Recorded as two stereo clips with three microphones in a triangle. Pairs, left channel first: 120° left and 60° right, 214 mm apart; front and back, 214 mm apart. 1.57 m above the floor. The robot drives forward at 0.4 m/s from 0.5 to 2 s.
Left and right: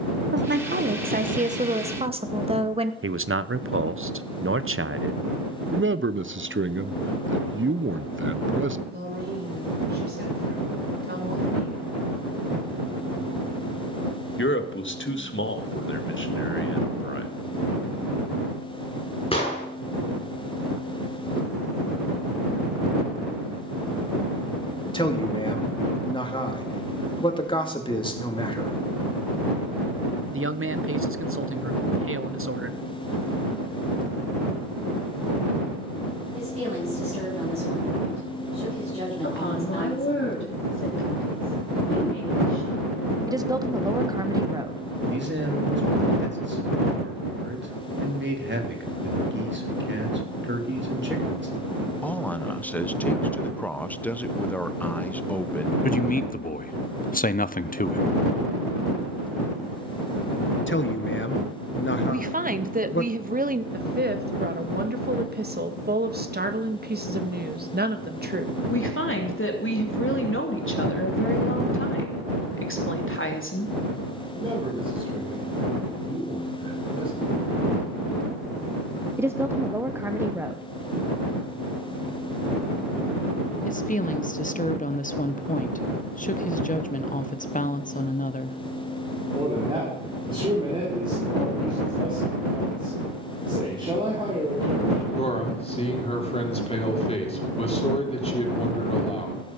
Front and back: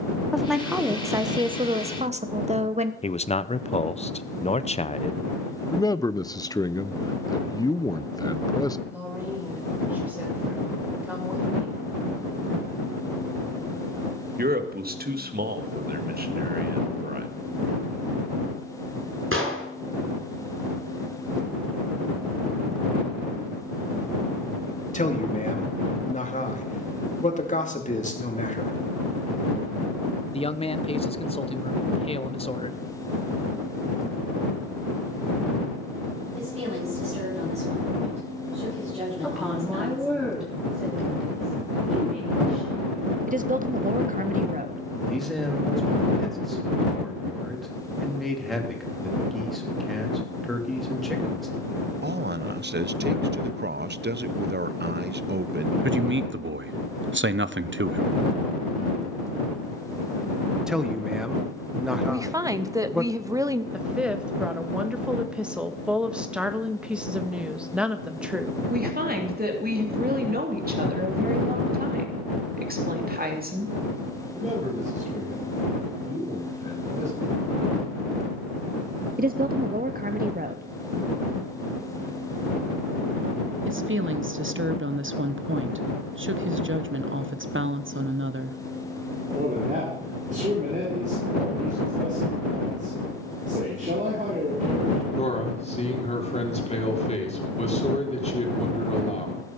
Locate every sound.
0.3 s a woman speaking: 90° right, 1.0 m; by 2.9 s 120° right, 1.2 m
3.0 s a man speaking: 60° right, 0.8 m
5.7 s a man speaking: 75° right, 0.6 m
8.9 s a woman speaking: 100° right, 6 m
14.4 s a man speaking: 140° left, 1.6 m
19.3 s an explosion: 175° right, 5.5 m
24.9 s a man speaking: 55° left, 2.5 m
30.3 s a man speaking: 65° right, 0.8 m
36.4 s a woman speaking: 120° right, 10 m
39.2 s a woman speaking: 90° left, 3 m
43.3 s a woman speaking: 130° right, 1.1 m
45.1 s a man speaking: 90° right, 3 m
52.0 s a man speaking: 160° right, 0.5 m
55.8 s a man speaking: 165° left, 0.7 m
60.7 s a man speaking: 90° left, 1.0 m
62.1 s a woman speaking: 105° right, 0.9 m
63.7 s a woman speaking: 95° right, 1.4 m
68.7 s a woman speaking: 135° left, 3 m
74.3 s a man speaking: 125° right, 7.5 m
79.2 s a woman speaking: 135° right, 0.6 m
83.7 s a woman speaking: 170° left, 0.9 m
89.3 s a man speaking: 125° right, 3.5 m
95.2 s a man speaking: 60° left, 3 m